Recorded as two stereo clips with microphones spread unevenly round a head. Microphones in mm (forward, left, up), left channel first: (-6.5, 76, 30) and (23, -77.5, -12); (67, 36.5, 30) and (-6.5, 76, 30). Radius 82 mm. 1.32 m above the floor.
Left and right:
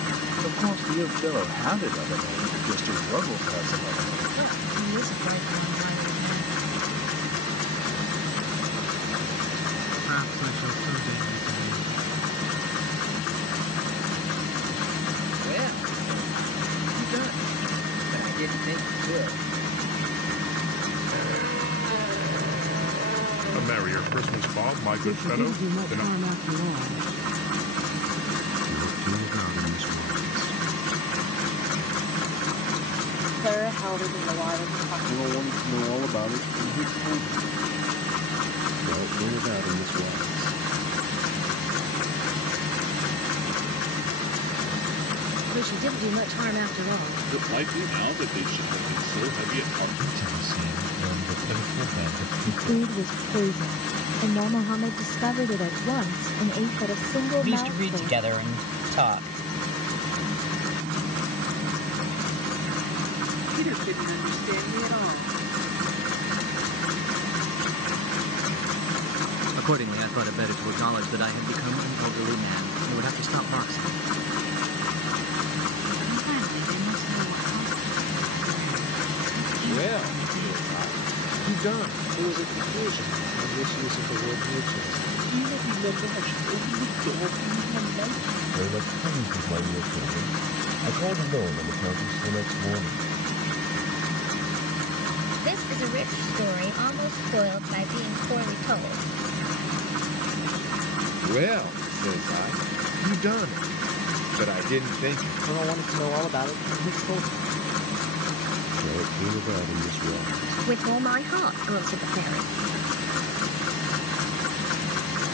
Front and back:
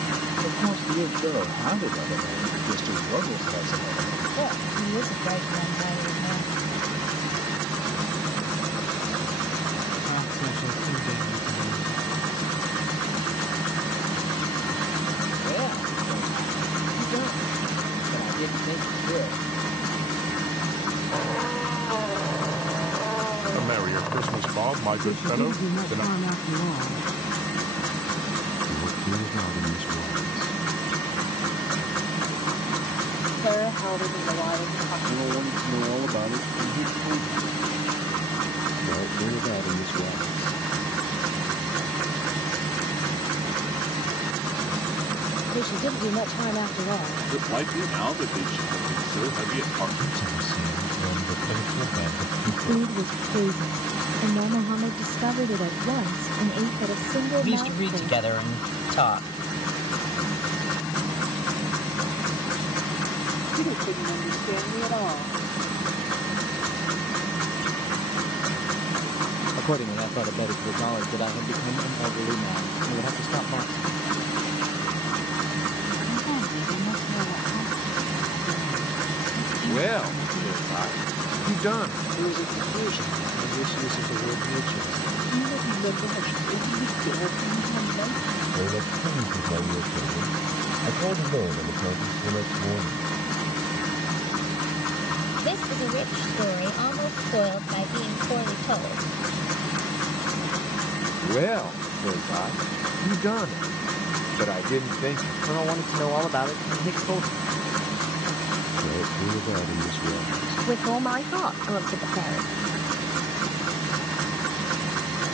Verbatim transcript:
Of course, the Earth Fellow hounded Leatherman just as Ruggles has Leatherman. Yeah, he is a bright man, brighter man. Ah, precious, don't get me tired. Yeah, you don't. But I didn't think you would. A merrier Christmas, Bob, my good fellow. It didn't do much harm after all. You look to your garden, Miss Williams. Sarah held it in the water. Colonel wanted to know all about it, and he told me. Well, bring it out in Miss Williams. So she didn't do much harm after all. But likely now that they should have been so heavy at heart. Into the scene roamed a pitiful band of people. The food was poison, and Nur Muhammad discovered it at once and ate but a single mouthful. We used to read together and talk. Peter couldn't understand me at all. Accordingly, I thought it better to acknowledge that I had become an elderly man and would have to stop boxing. And finally, we must know what caused Peter to have the range. What do you well, know, says I, you've done it. There was a confusion in my misuse of the word mutuals. Do you not remember how she opened the door for you one night? Very much pleased with my new acquaintance. I called alone on the Countess the next morning. This is a rich story, almost spoiled by being poorly told. Well, says I, you done it. But I didn't think you... Colonel wanted to know all about it, and Hicks told him. Well, bring it out in Miss Williams. With all my heart, answered the fairy.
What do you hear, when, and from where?
0.4 s a man speaking: 155° right
4.4 s a woman speaking: 70° right
10.1 s a man speaking: 75° right
15.4 s a man speaking: 45° right
21.1 s a squeak: 115° right
23.5 s a man speaking: 130° left
25.0 s a woman speaking: 30° right
28.7 s a man speaking: 80° right
33.4 s a woman speaking: 15° left
35.1 s a man speaking: 160° left
38.9 s a man speaking: 40° right
45.5 s a woman speaking: 75° right
47.3 s a man speaking: 120° right
50.0 s a man speaking: 45° right
52.5 s a woman speaking: 170° left
57.4 s a man speaking: 25° right
63.6 s a woman speaking: 75° right
69.6 s a man speaking: 80° right
76.1 s a woman speaking: 85° right
79.6 s a man speaking: 50° left
82.2 s a man speaking: 15° right
85.3 s a man speaking: 30° right
88.5 s a man speaking: 150° right
95.4 s a woman speaking: 40° right
101.2 s a man speaking: 95° right
105.5 s a man speaking: 45° left
108.8 s a man speaking: 35° right
110.7 s a man speaking: 115° right